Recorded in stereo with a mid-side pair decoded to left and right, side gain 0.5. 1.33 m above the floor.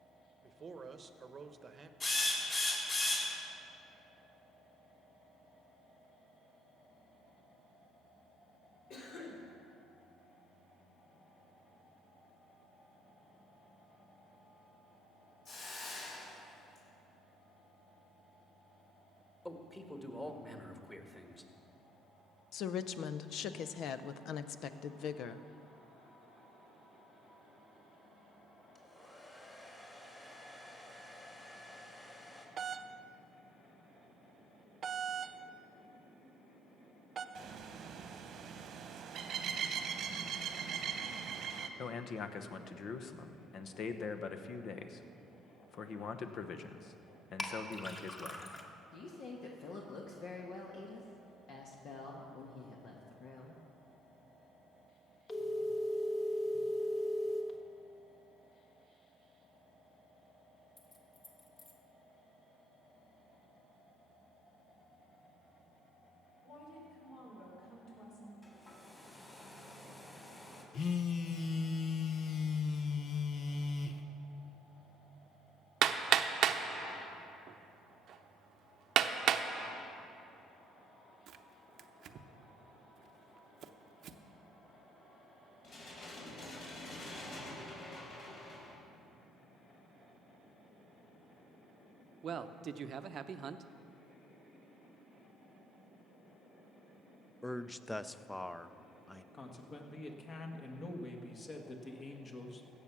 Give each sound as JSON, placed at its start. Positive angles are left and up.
{"t": 0.4, "sound": "a man speaking", "azimuth_deg": -35, "distance_m": 0.9}
{"t": 2.0, "sound": "a drill", "azimuth_deg": 40, "distance_m": 4.0}
{"t": 8.9, "sound": "a cough", "azimuth_deg": 70, "distance_m": 4.0}
{"t": 15.4, "sound": "a hiss", "azimuth_deg": 65, "distance_m": 5.0}
{"t": 19.4, "sound": "a man speaking", "azimuth_deg": 10, "distance_m": 1.6}
{"t": 22.5, "sound": "a woman speaking", "azimuth_deg": 65, "distance_m": 0.6}
{"t": 28.8, "sound": "a hair dryer", "azimuth_deg": 25, "distance_m": 3.0}
{"t": 32.6, "sound": "a doorbell", "azimuth_deg": -50, "distance_m": 0.6}
{"t": 37.4, "sound": "a bird", "azimuth_deg": -60, "distance_m": 1.0}
{"t": 41.8, "sound": "a man speaking", "azimuth_deg": 55, "distance_m": 0.9}
{"t": 47.4, "sound": "a clink", "azimuth_deg": 20, "distance_m": 1.6}
{"t": 48.9, "sound": "a woman speaking", "azimuth_deg": 60, "distance_m": 1.4}
{"t": 55.3, "sound": "a phone ringing", "azimuth_deg": 40, "distance_m": 1.4}
{"t": 60.8, "sound": "keys jangling", "azimuth_deg": 30, "distance_m": 1.6}
{"t": 66.4, "sound": "a woman speaking", "azimuth_deg": 60, "distance_m": 4.0}
{"t": 68.4, "sound": "a hair dryer", "azimuth_deg": 20, "distance_m": 3.0}
{"t": 70.7, "sound": "a phone buzzing", "azimuth_deg": 50, "distance_m": 0.9}
{"t": 75.8, "sound": "hammering", "azimuth_deg": -60, "distance_m": 0.7}
{"t": 81.3, "sound": "tearing paper", "azimuth_deg": -60, "distance_m": 0.7}
{"t": 85.6, "sound": "dishes clattering", "azimuth_deg": 60, "distance_m": 4.5}
{"t": 92.2, "sound": "a man speaking", "azimuth_deg": -50, "distance_m": 0.7}
{"t": 97.4, "sound": "a man speaking", "azimuth_deg": 10, "distance_m": 0.5}
{"t": 99.3, "sound": "a man speaking", "azimuth_deg": 35, "distance_m": 1.5}